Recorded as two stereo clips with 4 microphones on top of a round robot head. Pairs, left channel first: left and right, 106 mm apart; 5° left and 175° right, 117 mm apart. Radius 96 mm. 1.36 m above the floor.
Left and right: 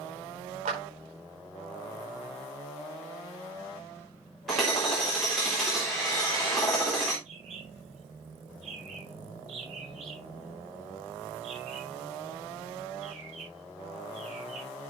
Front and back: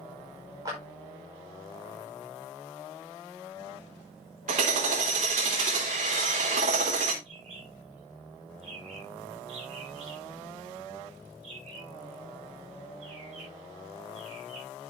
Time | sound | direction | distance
0.7 | a clap | 105° right | 5 m
4.5 | hammering | straight behind | 4 m
7.2 | a bird | 130° right | 5 m